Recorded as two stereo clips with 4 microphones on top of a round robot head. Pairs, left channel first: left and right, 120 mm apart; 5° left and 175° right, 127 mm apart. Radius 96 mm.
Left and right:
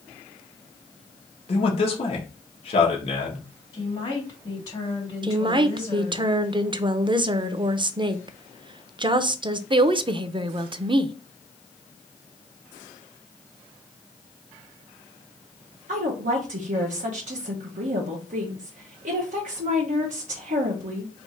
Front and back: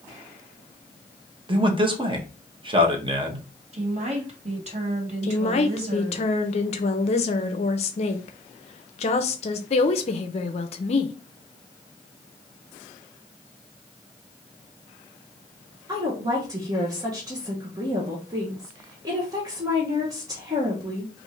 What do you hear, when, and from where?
1.5 s a man speaking: 135° left, 1.1 m
3.7 s a woman speaking: 155° left, 2 m
5.2 s a woman speaking: 40° right, 0.6 m
9.7 s a woman speaking: 40° right, 0.6 m
15.9 s a woman speaking: 110° right, 0.8 m